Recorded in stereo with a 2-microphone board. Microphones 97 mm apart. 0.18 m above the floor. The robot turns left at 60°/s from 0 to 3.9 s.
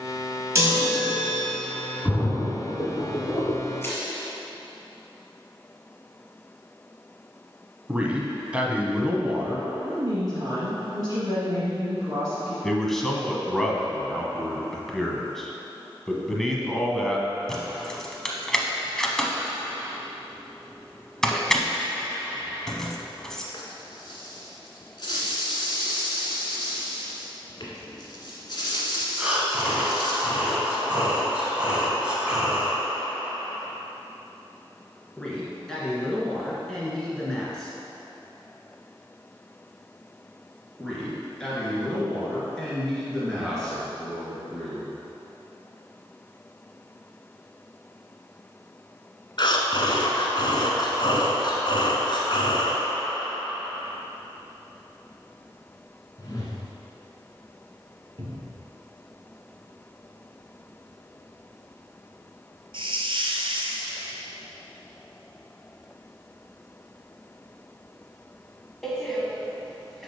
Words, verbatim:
three. Adding little water. In the meantime, Mister Redwing viewed Frosty. They were somewhat rough in outward appearance, but beneath all that, three. Adding little water and knead the mass. three. Adding little water and knead the mass. Power flowing through. Two.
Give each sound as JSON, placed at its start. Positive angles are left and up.
{"t": 0.6, "sound": "a chime", "azimuth_deg": -35, "distance_m": 2.5}
{"t": 2.0, "sound": "a splash", "side_deg": 20, "distance_m": 1.3}
{"t": 3.8, "sound": "crushing", "side_deg": 20, "distance_m": 2.0}
{"t": 7.9, "sound": "a man speaking", "side_deg": -15, "distance_m": 1.1}
{"t": 9.8, "sound": "a woman speaking", "side_deg": -40, "distance_m": 1.8}
{"t": 12.6, "sound": "a man speaking", "side_deg": 5, "distance_m": 1.0}
{"t": 17.5, "sound": "keys jangling", "side_deg": 5, "distance_m": 0.8}
{"t": 23.5, "sound": "a rattle", "side_deg": 50, "distance_m": 1.6}
{"t": 29.2, "sound": "breathing", "side_deg": -10, "distance_m": 1.5}
{"t": 35.2, "sound": "a man speaking", "side_deg": 5, "distance_m": 2.0}
{"t": 40.8, "sound": "a man speaking", "side_deg": 5, "distance_m": 2.5}
{"t": 43.4, "sound": "a man speaking", "side_deg": 0, "distance_m": 1.4}
{"t": 49.4, "sound": "breathing", "side_deg": 50, "distance_m": 1.1}
{"t": 56.2, "sound": "a whoosh", "side_deg": 40, "distance_m": 1.2}
{"t": 58.2, "sound": "a cupboard door", "side_deg": -65, "distance_m": 1.4}
{"t": 62.7, "sound": "a hiss", "side_deg": -65, "distance_m": 0.9}
{"t": 68.8, "sound": "a door slam", "side_deg": 5, "distance_m": 1.0}